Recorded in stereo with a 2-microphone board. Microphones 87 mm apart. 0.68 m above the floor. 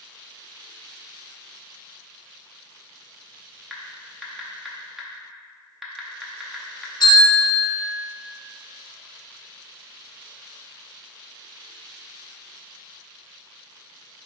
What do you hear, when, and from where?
3.7 s typing on a keyboard: centre (ahead or behind), 0.6 m
7.0 s a bell: 50° left (ahead or behind), 1.6 m